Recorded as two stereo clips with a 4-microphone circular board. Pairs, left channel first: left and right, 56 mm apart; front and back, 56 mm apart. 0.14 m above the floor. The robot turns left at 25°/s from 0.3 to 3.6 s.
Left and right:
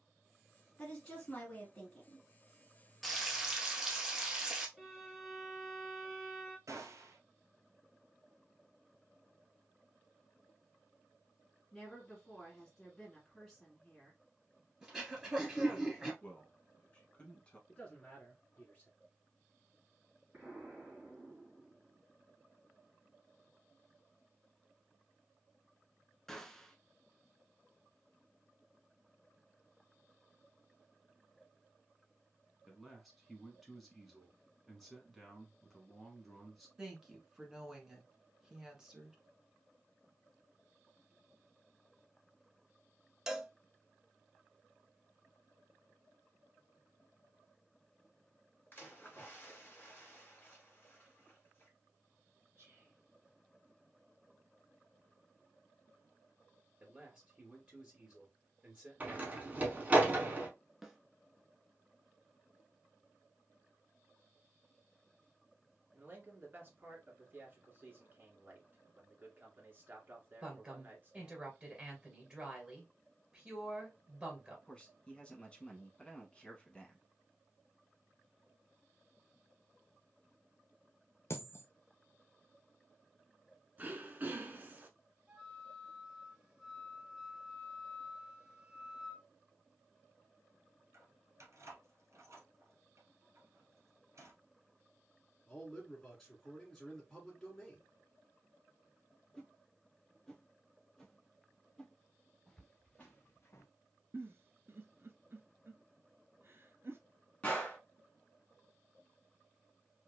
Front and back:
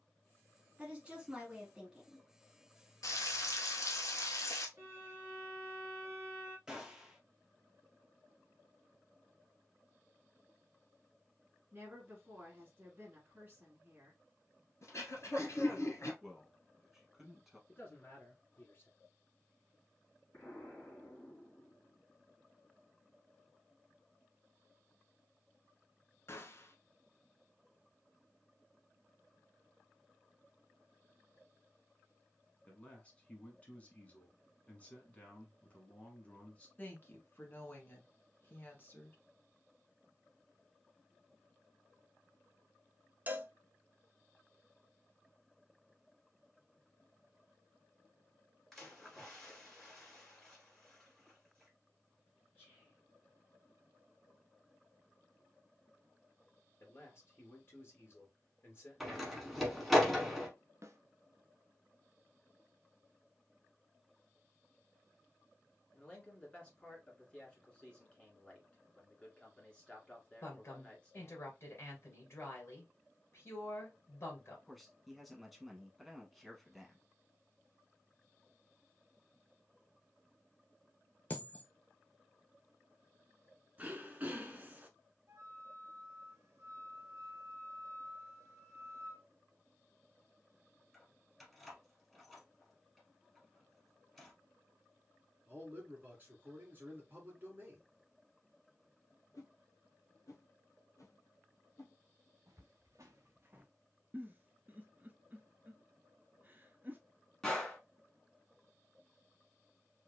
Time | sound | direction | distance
0.8 | a woman speaking | 145° left | 1.4 m
3.0 | frying | 5° left | 0.9 m
4.8 | a violin | 170° right | 1.5 m
6.7 | a gunshot | 100° right | 0.8 m
11.7 | a woman speaking | 165° left | 1.2 m
14.8 | throat clearing | 10° right | 2.0 m
16.2 | a man speaking | 105° left | 1.1 m
17.7 | a man speaking | 30° left | 1.2 m
20.3 | an explosion | 30° right | 2 m
26.3 | a gunshot | 10° left | 0.6 m
32.7 | a man speaking | 5° left | 1.2 m
36.8 | a woman speaking | 15° right | 1.2 m
43.3 | a cowbell | 165° right | 0.6 m
48.7 | a splash | 80° left | 1.9 m
52.5 | whispering | 50° right | 1.7 m
56.8 | a man speaking | 25° right | 2 m
59.0 | a door slam | 90° right | 1.1 m
60.8 | a snare drum | 175° right | 0.6 m
65.9 | a man speaking | 60° right | 1.8 m
70.4 | a woman speaking | 20° right | 2 m
74.7 | a man speaking | 90° left | 1.0 m
81.3 | a dropped coin | 60° left | 0.7 m
83.8 | throat clearing | 130° right | 0.8 m
85.3 | a flute | 170° right | 1.2 m
90.9 | keys jangling | 85° right | 2.0 m
95.5 | a man speaking | 170° left | 1.5 m
99.3 | a whoosh | 10° left | 1.1 m
102.5 | footsteps | 175° left | 1.3 m
104.1 | a giggle | 125° right | 0.6 m
107.4 | a gunshot | 65° left | 1.3 m